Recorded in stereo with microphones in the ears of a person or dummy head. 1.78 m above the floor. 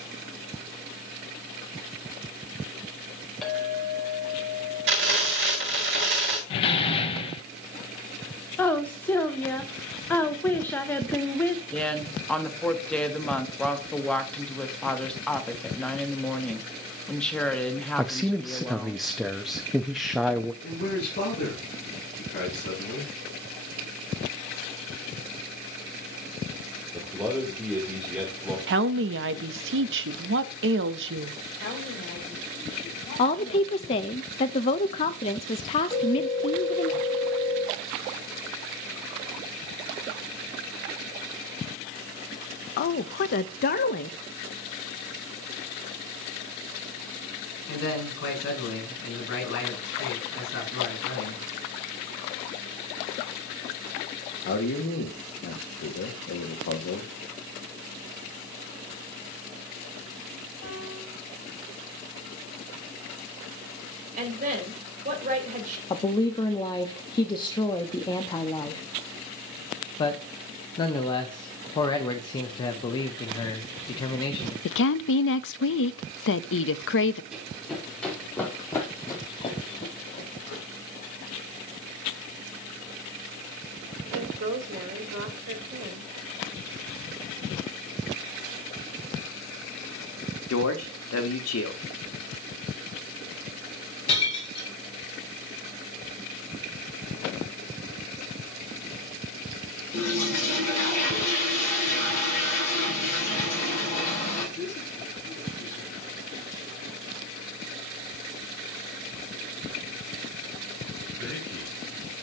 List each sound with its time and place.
3.4 s a clink: 5° left (ahead or behind), 4.5 m
4.9 s frying: 65° right (ahead or behind), 3 m
6.5 s a door slam: 35° left (ahead or behind), 0.7 m
8.6 s a woman speaking: 10° left (ahead or behind), 0.9 m
11.7 s a woman speaking: 5° left (ahead or behind), 1.2 m
18.0 s a man speaking: 5° right (ahead or behind), 0.5 m
20.6 s a man speaking: 50° left (ahead or behind), 6 m
26.9 s a man speaking: 5° right (ahead or behind), 2.5 m
28.7 s a woman speaking: 65° right (ahead or behind), 0.6 m
31.6 s a woman speaking: 55° left (ahead or behind), 5 m
33.2 s a woman speaking: 25° left (ahead or behind), 0.5 m
35.9 s a phone ringing: 30° left (ahead or behind), 8 m
42.8 s a woman speaking: 45° left (ahead or behind), 0.5 m
47.7 s a man speaking: 75° left (ahead or behind), 7 m
54.5 s a man speaking: 60° left (ahead or behind), 1.4 m
60.6 s a piano: 75° left (ahead or behind), 7 m
64.2 s a woman speaking: 45° right (ahead or behind), 3.5 m
65.9 s a woman speaking: 25° left (ahead or behind), 0.9 m
70.0 s a man speaking: 25° left (ahead or behind), 0.8 m
74.7 s a woman speaking: 65° left (ahead or behind), 0.5 m
77.3 s running footsteps: 5° right (ahead or behind), 5.5 m; by 80.6 s 50° left (ahead or behind), 4.5 m
84.1 s a woman speaking: 55° right (ahead or behind), 2.5 m
90.5 s a man speaking: 80° left, 1.5 m
94.1 s breaking glass: 35° left (ahead or behind), 8.5 m
99.9 s a toilet flushing: 45° left (ahead or behind), 7.5 m
104.5 s a man speaking: 20° left (ahead or behind), 7.5 m
111.2 s a man speaking: 75° left (ahead or behind), 7.5 m